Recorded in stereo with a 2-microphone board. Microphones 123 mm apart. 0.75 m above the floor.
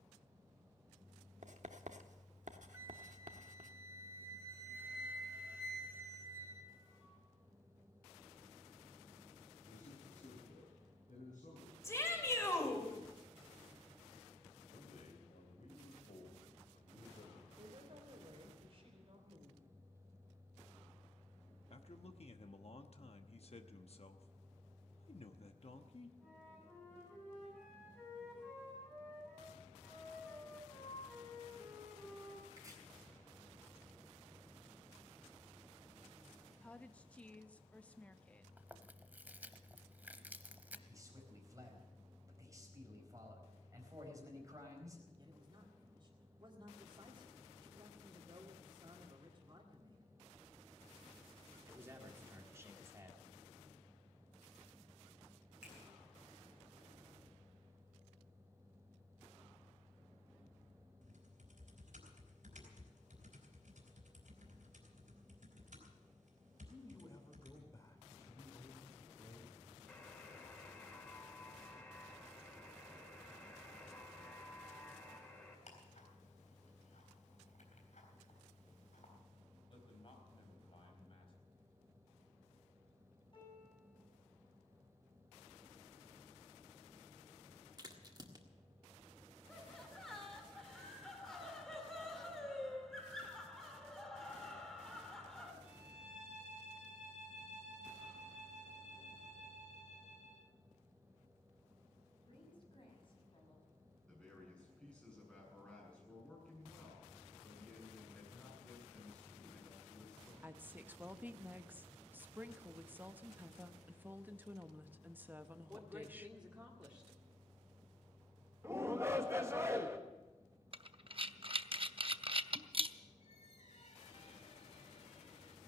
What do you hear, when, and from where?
1.4 s writing: 70° right (ahead or behind), 1.0 m
2.7 s a flute: 20° right (ahead or behind), 2.5 m
9.7 s a man speaking: 75° left (ahead or behind), 6.5 m
11.8 s a shout: 20° left (ahead or behind), 3 m
14.7 s a man speaking: 70° left (ahead or behind), 3 m
17.6 s a woman speaking: 45° right (ahead or behind), 3.5 m
21.7 s a man speaking: 55° left (ahead or behind), 0.9 m
26.2 s a flute: 15° left (ahead or behind), 7.5 m
32.5 s chopping: 25° right (ahead or behind), 5 m
36.6 s a woman speaking: 10° left (ahead or behind), 0.7 m
38.6 s chewing: 15° right (ahead or behind), 0.7 m
40.9 s a man speaking: 25° right (ahead or behind), 4.5 m
45.2 s a man speaking: 30° right (ahead or behind), 1.9 m
51.7 s a man speaking: 20° right (ahead or behind), 2 m
55.6 s a finger snap: 5° right (ahead or behind), 5.5 m
61.0 s typing on a keyboard: 80° right, 4 m
66.7 s a man speaking: 25° left (ahead or behind), 2 m
69.9 s a buzzer: 15° left (ahead or behind), 3.5 m
75.7 s ticking: 65° left (ahead or behind), 3.5 m
79.7 s a man speaking: 45° left (ahead or behind), 4.5 m
83.3 s a piano: 40° left (ahead or behind), 7.5 m
87.8 s a crack: 30° right (ahead or behind), 1.7 m
89.5 s laughter: 5° left (ahead or behind), 2 m
95.6 s a violin: 55° left (ahead or behind), 10 m
102.2 s a woman speaking: 40° left (ahead or behind), 5.5 m
104.1 s a man speaking: 10° left (ahead or behind), 7 m
110.4 s a woman speaking: 15° right (ahead or behind), 0.7 m
115.7 s a woman speaking: 10° right (ahead or behind), 1.8 m
118.6 s a shout: 20° right (ahead or behind), 1.1 m
120.7 s breathing: 45° right (ahead or behind), 0.5 m
123.2 s a squeak: 60° left (ahead or behind), 2.0 m